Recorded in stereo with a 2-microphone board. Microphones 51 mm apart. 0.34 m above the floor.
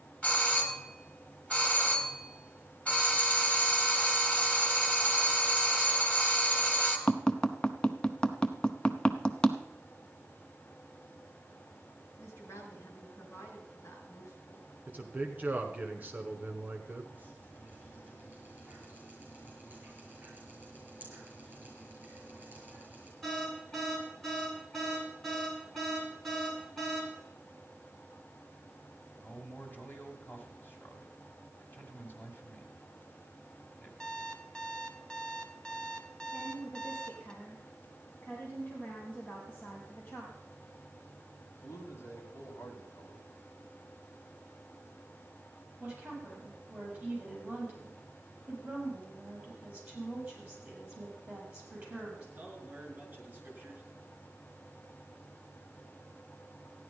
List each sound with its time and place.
0.2 s a doorbell: 25° left (ahead or behind), 2 m
7.1 s tapping: 15° left (ahead or behind), 0.7 m
12.2 s a woman speaking: 65° left (ahead or behind), 5 m
14.9 s a man speaking: 30° right (ahead or behind), 1.8 m
17.1 s dripping: 30° right (ahead or behind), 7 m
23.2 s an alarm: 10° left (ahead or behind), 5.5 m
29.2 s a man speaking: 35° left (ahead or behind), 2.0 m
34.0 s an alarm clock: 15° left (ahead or behind), 1.5 m
36.3 s a woman speaking: 30° left (ahead or behind), 2.5 m
41.6 s a man speaking: 55° left (ahead or behind), 3 m
45.8 s a woman speaking: 20° right (ahead or behind), 7.5 m
52.4 s a man speaking: 30° right (ahead or behind), 5.5 m